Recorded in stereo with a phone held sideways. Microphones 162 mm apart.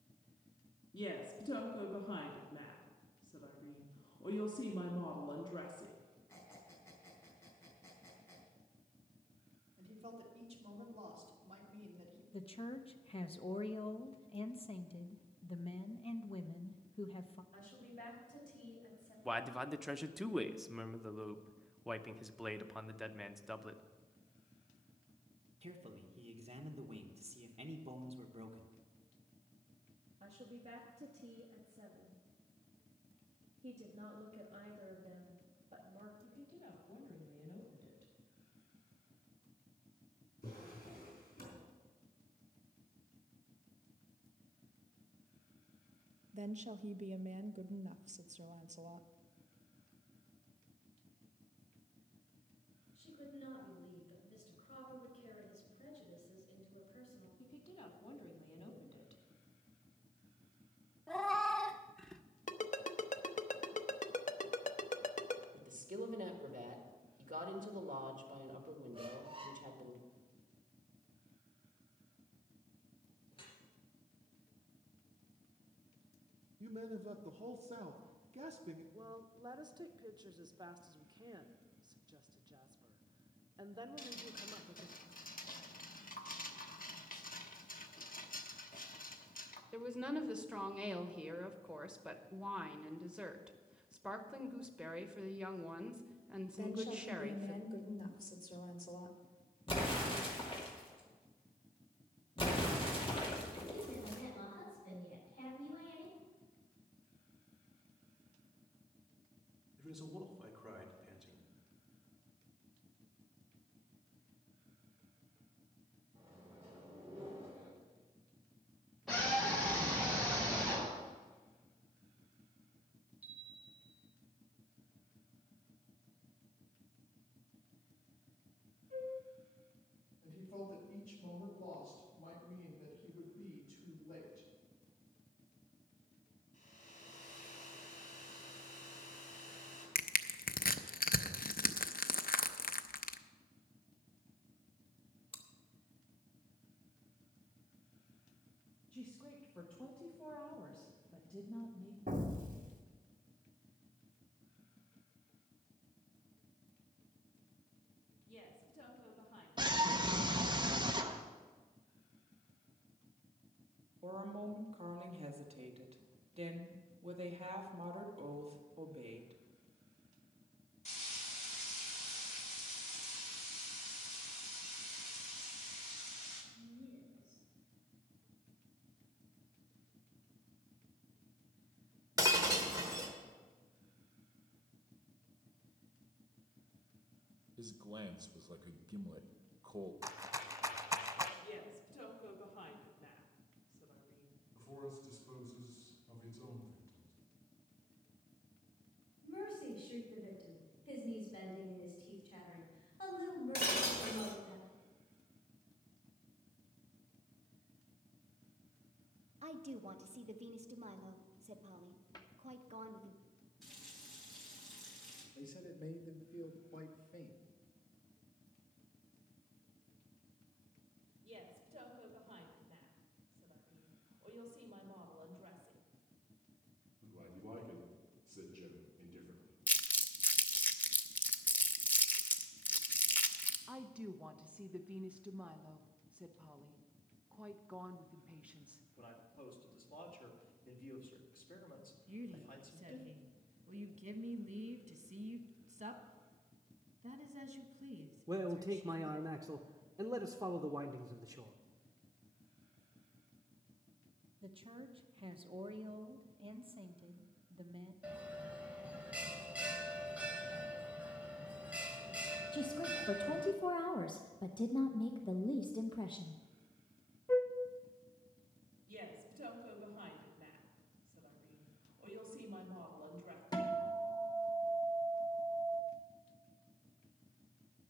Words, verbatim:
Yes, but don't go behind it, Matt, said Irene, or you'll see my model undressing. And he felt that each moment lost might mean that he... The church has aureoled and sainted the men and women who have fought. I shall be back to tea at seven. Why divide the treasure two ways, murmured the Loeb, wiping his blade upon the dead man's doublet. Carefully, he examined the wing to see if any bones were broken. I shall be back to tea at seven. He did not look at either of them, but Mark peeked out wonderingly and opened it. Then shall he be a man good enough, said Sir Lancelot. She could not believe that Mister Cropper would carry his prejudices into a personal... He picked it up wonderingly and opened it. With the skill of an acrobat, he got into the lodge by an upper window, which had been... You men have left the whole South gasping at... Well, let us take pictures as fast as we can, suggested Jasper. And then we'll leave you come up with it. There was none of the strong ale here, of course, but wine and dessert. Sparkling gooseberry for the young ones, and some then good sherry. Then shall be a man good enough, said Sir Lancelot. There is a wolf, I cried, panting. And he felt that each moment lost might mean that he would be too late. She scraped for twenty-four hours, but did not make one. Yes, but don't go behind. For a moment, Carling hesitated, then, with a half-muttered oath, obeyed. His glance was like a gimlet, cold. Yes, but don't go behind it now, said Irene. The forest disposes of its own victims. Mercy, shrieked the victim, his knees bending and his teeth chattering. A little mercy for Mother. I do want to see the Venus de Milo, said Polly, quite gone with him. They said it made them feel quite faint. Yes, but don't go behind it now, said Irene, or you'll see my model undressing. I'm glad you like it, said Jim indifferently. I do want to see the Venus de Milo, said Polly, quite gone with impatience. When I propose to dislodge her in view of certain experiments, Beauty, I find some said he. Will you give me leave to see you sup? That is as you please. Well, take my arm, Axel, and let us follow the windings of the shore. The church has aureoled and sainted the men. She scraped for twenty-four hours, but did not make the least impression. Yes, but don't go behind it now, said Irene, or you'll see my model undressing.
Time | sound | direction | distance
0.9 | a woman speaking | 40° left (ahead or behind) | 1.7 m
6.3 | a squeak | 15° left (ahead or behind) | 4 m
9.8 | a woman speaking | 45° right (ahead or behind) | 2.5 m
12.3 | a woman speaking | 40° left (ahead or behind) | 0.7 m
17.5 | a woman speaking | 60° left (ahead or behind) | 5 m
19.2 | a man speaking | centre (ahead or behind) | 0.6 m
25.6 | a man speaking | 45° right (ahead or behind) | 1.2 m
30.2 | a woman speaking | 45° right (ahead or behind) | 1.3 m
36.2 | a woman speaking | 70° left (ahead or behind) | 5 m
40.4 | a drawer | 85° left | 3.5 m
46.3 | a woman speaking | 50° right (ahead or behind) | 0.5 m
53.0 | a woman speaking | 60° left (ahead or behind) | 4 m
57.4 | a woman speaking | 50° left (ahead or behind) | 2 m
61.1 | a cat meowing | 5° left (ahead or behind) | 0.6 m
62.5 | a ringtone | 55° left (ahead or behind) | 0.6 m
65.5 | a woman speaking | 60° right (ahead or behind) | 1.7 m
68.9 | a squeak | 35° right (ahead or behind) | 1.3 m
73.3 | dripping | 35° left (ahead or behind) | 2.5 m
76.6 | a man speaking | 45° right (ahead or behind) | 0.7 m
78.9 | a woman speaking | 30° right (ahead or behind) | 0.8 m
84.0 | dripping | 65° left (ahead or behind) | 1.0 m
89.7 | a woman speaking | 5° right (ahead or behind) | 0.9 m
96.5 | a woman speaking | 75° left (ahead or behind) | 2.5 m
99.7 | an explosion | 35° left (ahead or behind) | 2.5 m
103.7 | a woman speaking | 80° left | 5.5 m
109.8 | a man speaking | 5° right (ahead or behind) | 2.5 m
116.2 | a microwave | 20° right (ahead or behind) | 3.5 m
119.1 | a scream | centre (ahead or behind) | 3.5 m
123.2 | a chime | 10° right (ahead or behind) | 1.8 m
128.9 | a flute | 55° right (ahead or behind) | 2.5 m
130.2 | a woman speaking | 80° left | 5.5 m
136.5 | a hair dryer | 65° left (ahead or behind) | 4.5 m
139.9 | crushing | 75° left (ahead or behind) | 0.5 m
145.3 | chewing | 40° left (ahead or behind) | 1.1 m
148.9 | a woman speaking | 10° left (ahead or behind) | 1.4 m
152.1 | an explosion | 60° right (ahead or behind) | 1.8 m
158.3 | a woman speaking | 60° left (ahead or behind) | 2.5 m
159.6 | a scream | 30° right (ahead or behind) | 0.6 m
164.0 | a woman speaking | 45° right (ahead or behind) | 1.6 m
170.8 | frying | 50° left (ahead or behind) | 4 m
176.5 | a woman speaking | 70° left (ahead or behind) | 5.5 m
182.2 | breaking glass | 25° right (ahead or behind) | 1.5 m
187.6 | a man speaking | 25° right (ahead or behind) | 0.9 m
190.0 | a rattle | 20° right (ahead or behind) | 1.0 m
191.4 | a woman speaking | 60° left (ahead or behind) | 2.5 m
194.6 | a man speaking | 20° left (ahead or behind) | 4.5 m
199.2 | a woman speaking | 65° left (ahead or behind) | 3 m
203.6 | breaking glass | 85° left | 2 m
209.4 | a woman speaking | 50° right (ahead or behind) | 0.8 m
212.1 | a cupboard door | 25° left (ahead or behind) | 0.9 m
213.6 | a running tap | centre (ahead or behind) | 4.5 m
215.3 | a man speaking | 65° left (ahead or behind) | 1.5 m
221.2 | a woman speaking | 45° right (ahead or behind) | 3 m
227.0 | a man speaking | 40° right (ahead or behind) | 2 m
229.7 | crumpling | 10° left (ahead or behind) | 0.7 m
233.7 | a woman speaking | 10° right (ahead or behind) | 0.7 m
239.0 | a man speaking | 75° left (ahead or behind) | 2 m
242.1 | a woman speaking | 50° right (ahead or behind) | 1.1 m
248.3 | a man speaking | 25° right (ahead or behind) | 0.6 m
254.4 | a woman speaking | 35° right (ahead or behind) | 0.8 m
258.0 | a bell | 10° right (ahead or behind) | 1.2 m
262.5 | a woman speaking | 30° left (ahead or behind) | 0.7 m
267.3 | a flute | 20° left (ahead or behind) | 0.7 m
268.9 | a woman speaking | 70° right (ahead or behind) | 2.5 m
273.5 | a guitar | 30° left (ahead or behind) | 1.4 m